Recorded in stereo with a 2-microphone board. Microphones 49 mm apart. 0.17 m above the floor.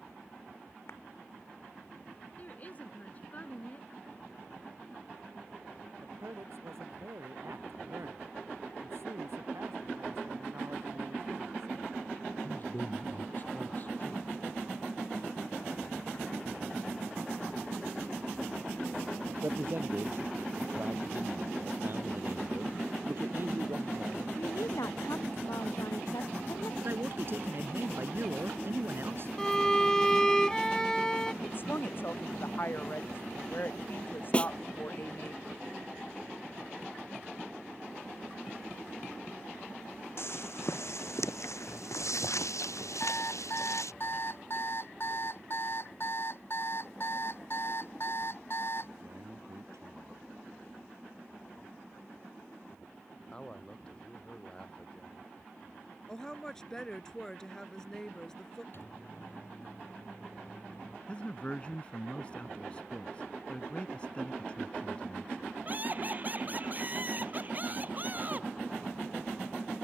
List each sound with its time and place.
0.9 s a clap: 60° left (ahead or behind)
2.4 s a woman speaking: 35° left (ahead or behind)
6.0 s a man speaking: 65° right (ahead or behind)
12.4 s a man speaking: 40° left (ahead or behind)
19.4 s a man speaking: 50° right (ahead or behind)
24.4 s a woman speaking: 85° left
26.8 s a man speaking: 50° right (ahead or behind)
29.4 s a violin: 15° left (ahead or behind)
31.4 s a woman speaking: 45° left (ahead or behind)
34.3 s a snare drum: 25° left (ahead or behind)
40.2 s footsteps: 60° left (ahead or behind); by 43.9 s 80° left
43.0 s an alarm clock: 50° left (ahead or behind)
49.0 s a man speaking: 70° right (ahead or behind)
53.3 s a man speaking: 20° left (ahead or behind)
56.1 s a woman speaking: 10° left (ahead or behind)
58.7 s a microwave: 50° left (ahead or behind)
61.1 s a man speaking: 25° left (ahead or behind)
65.7 s laughter: 35° right (ahead or behind)